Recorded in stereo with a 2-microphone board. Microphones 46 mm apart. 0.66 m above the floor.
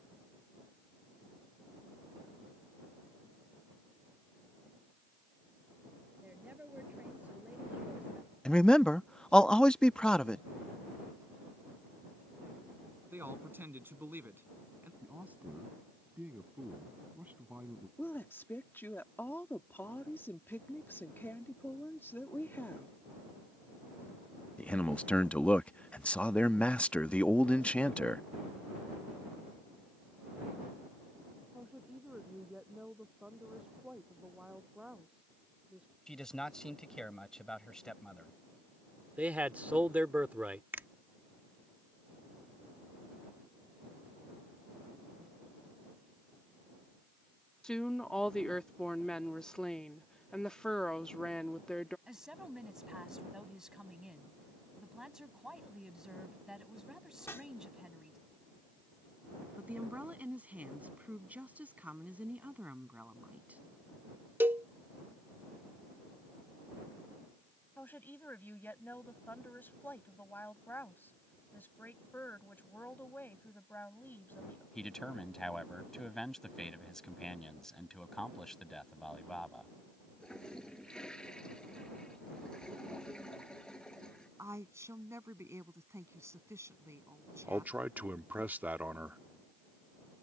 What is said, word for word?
There never were trains to Lake Georgia. And remember, I'll always be proud of it. They all pretended to believe it. And Oscar, being a fool, rushed violently. We'll expect you at all the parties and picnics and candy pullings that we have. The animals turned to look and saw their master, the old enchanter. How should either of you yet know the thunderous flight of the wild grouse? This... She does not seem to care much about her stepmother. They had sold their birthright. Soon all the earthborn men were slain, and the furrows ran with their... As several minutes passed without his coming in, the planter quietly observed that it was rather strange of Henry. But the umbrella in his hands proved just as common as any other umbrella might. How should either of you yet know the thunderous flight of the wild grouse? This great bird which whirled away through the brown leaves of the... He determined, however, to avenge the fate of his companions and to accomplish the death of Ali Baba. I shall never be able to thank you sufficiently, old chap. I'll try to impress that on her.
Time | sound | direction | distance
6.2 | a woman speaking | 35° right (ahead or behind) | ?
8.4 | a man speaking | 20° left (ahead or behind) | ?
13.1 | a man speaking | 50° right (ahead or behind) | ?
15.0 | a man speaking | 35° right (ahead or behind) | ?
18.0 | a woman speaking | 50° left (ahead or behind) | ?
24.6 | a man speaking | 25° left (ahead or behind) | ?
31.5 | a woman speaking | 15° right (ahead or behind) | ?
36.1 | a man speaking | 15° left (ahead or behind) | ?
39.2 | a man speaking | 35° right (ahead or behind) | ?
40.7 | a finger snap | 45° right (ahead or behind) | ?
47.6 | a woman speaking | 15° left (ahead or behind) | ?
52.1 | a woman speaking | 10° right (ahead or behind) | ?
57.2 | a whoosh | 60° left (ahead or behind) | ?
59.6 | a woman speaking | 35° right (ahead or behind) | ?
64.4 | a cowbell | 50° right (ahead or behind) | ?
67.8 | a woman speaking | 45° left (ahead or behind) | ?
74.8 | a man speaking | 10° left (ahead or behind) | ?
80.2 | a toilet flushing | 15° left (ahead or behind) | ?
84.4 | a woman speaking | 75° right (ahead or behind) | ?
87.5 | a man speaking | 35° right (ahead or behind) | ?